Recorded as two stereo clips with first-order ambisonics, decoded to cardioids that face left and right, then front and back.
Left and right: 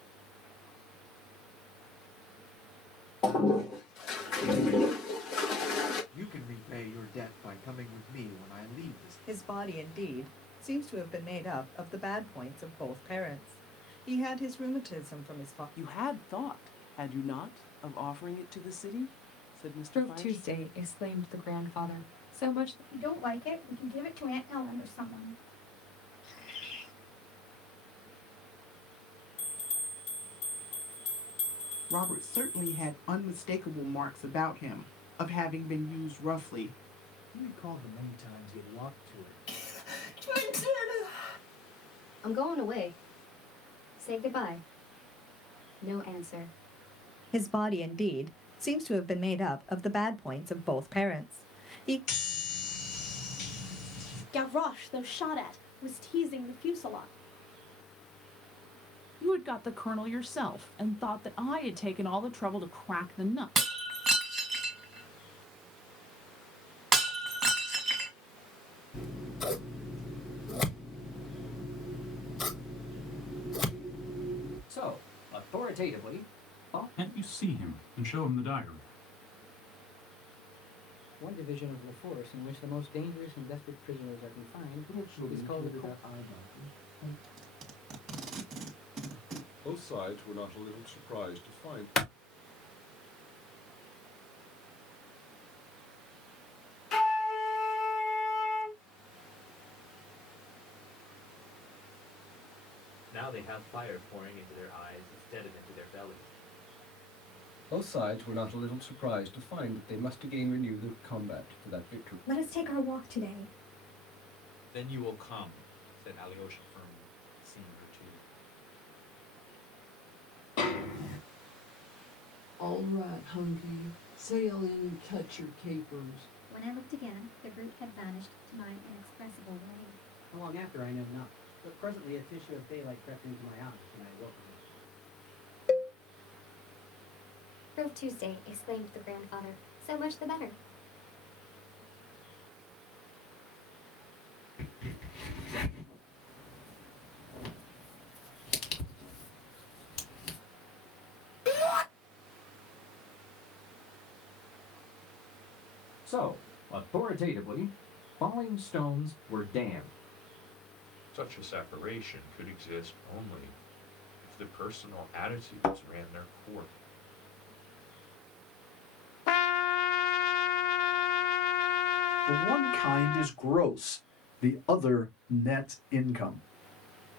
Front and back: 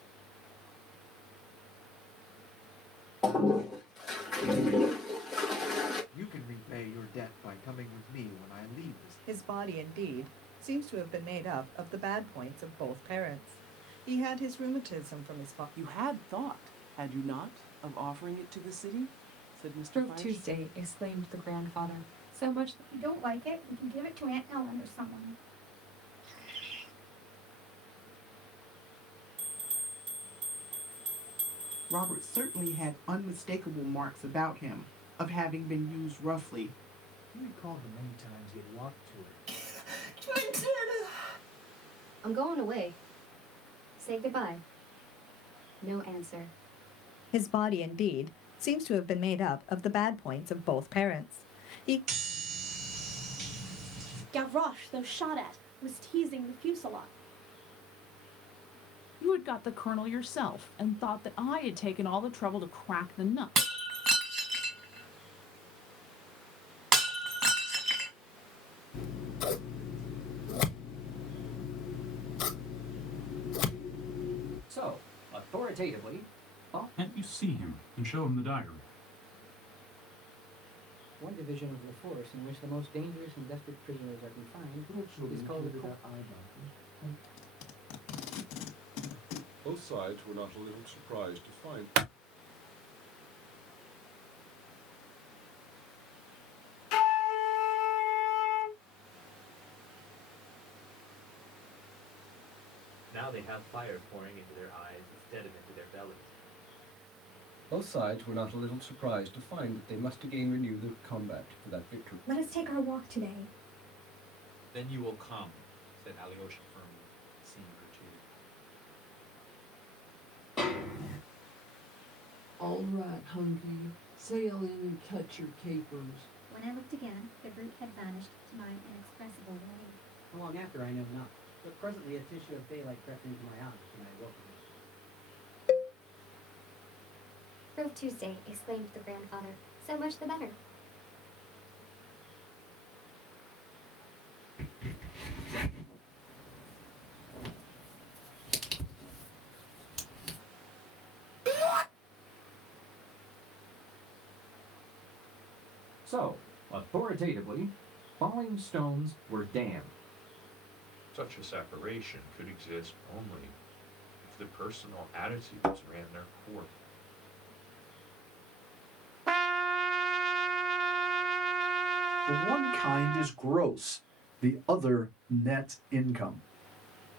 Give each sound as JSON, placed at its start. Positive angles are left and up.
{"t": 3.2, "sound": "a toilet flushing", "azimuth_deg": 75, "distance_m": 1.0}
{"t": 6.1, "sound": "a man speaking", "azimuth_deg": 35, "distance_m": 0.9}
{"t": 9.3, "sound": "a woman speaking", "azimuth_deg": 165, "distance_m": 1.0}
{"t": 15.8, "sound": "a woman speaking", "azimuth_deg": 140, "distance_m": 0.6}
{"t": 19.9, "sound": "a woman speaking", "azimuth_deg": 120, "distance_m": 1.4}
{"t": 22.9, "sound": "a woman speaking", "azimuth_deg": 115, "distance_m": 3.0}
{"t": 26.2, "sound": "a bird", "azimuth_deg": 135, "distance_m": 3.0}
{"t": 29.4, "sound": "a bell", "azimuth_deg": 125, "distance_m": 2.5}
{"t": 31.9, "sound": "a woman speaking", "azimuth_deg": 90, "distance_m": 1.9}
{"t": 37.3, "sound": "a man speaking", "azimuth_deg": 65, "distance_m": 1.0}
{"t": 39.5, "sound": "a sneeze", "azimuth_deg": 130, "distance_m": 3.5}
{"t": 42.2, "sound": "a woman speaking", "azimuth_deg": 130, "distance_m": 2.0}
{"t": 47.3, "sound": "a woman speaking", "azimuth_deg": 10, "distance_m": 0.6}
{"t": 52.1, "sound": "a chime", "azimuth_deg": 130, "distance_m": 1.5}
{"t": 54.3, "sound": "a woman speaking", "azimuth_deg": 130, "distance_m": 1.2}
{"t": 59.2, "sound": "a woman speaking", "azimuth_deg": 15, "distance_m": 0.6}
{"t": 63.6, "sound": "breaking glass", "azimuth_deg": -155, "distance_m": 1.5}
{"t": 68.9, "sound": "scissors", "azimuth_deg": 25, "distance_m": 0.8}
{"t": 74.7, "sound": "a man speaking", "azimuth_deg": 115, "distance_m": 1.8}
{"t": 77.0, "sound": "a man speaking", "azimuth_deg": 110, "distance_m": 3.5}
{"t": 81.2, "sound": "a man speaking", "azimuth_deg": 115, "distance_m": 1.2}
{"t": 84.9, "sound": "a man speaking", "azimuth_deg": 80, "distance_m": 1.6}
{"t": 87.2, "sound": "tape being pulled", "azimuth_deg": -15, "distance_m": 1.2}
{"t": 89.6, "sound": "a man speaking", "azimuth_deg": 150, "distance_m": 1.3}
{"t": 92.0, "sound": "a clap", "azimuth_deg": 155, "distance_m": 1.1}
{"t": 96.9, "sound": "a flute", "azimuth_deg": 35, "distance_m": 0.8}
{"t": 103.1, "sound": "a man speaking", "azimuth_deg": 135, "distance_m": 1.7}
{"t": 107.7, "sound": "a man speaking", "azimuth_deg": 135, "distance_m": 3.0}
{"t": 112.3, "sound": "a woman speaking", "azimuth_deg": 135, "distance_m": 2.5}
{"t": 114.7, "sound": "a man speaking", "azimuth_deg": 110, "distance_m": 2.0}
{"t": 120.6, "sound": "a snare drum", "azimuth_deg": 80, "distance_m": 1.6}
{"t": 122.6, "sound": "a woman speaking", "azimuth_deg": 110, "distance_m": 2.0}
{"t": 126.5, "sound": "a woman speaking", "azimuth_deg": 115, "distance_m": 4.0}
{"t": 130.3, "sound": "a man speaking", "azimuth_deg": 115, "distance_m": 1.9}
{"t": 135.7, "sound": "a cowbell", "azimuth_deg": 35, "distance_m": 0.6}
{"t": 137.8, "sound": "a woman speaking", "azimuth_deg": 95, "distance_m": 1.6}
{"t": 144.6, "sound": "a crack", "azimuth_deg": 105, "distance_m": 1.8}
{"t": 151.4, "sound": "a shout", "azimuth_deg": 140, "distance_m": 3.5}
{"t": 156.1, "sound": "a man speaking", "azimuth_deg": 135, "distance_m": 1.1}
{"t": 161.1, "sound": "a man speaking", "azimuth_deg": 105, "distance_m": 2.0}
{"t": 165.6, "sound": "a thud", "azimuth_deg": 105, "distance_m": 2.0}
{"t": 169.3, "sound": "a trumpet", "azimuth_deg": 105, "distance_m": 0.6}
{"t": 172.3, "sound": "a man speaking", "azimuth_deg": 115, "distance_m": 1.7}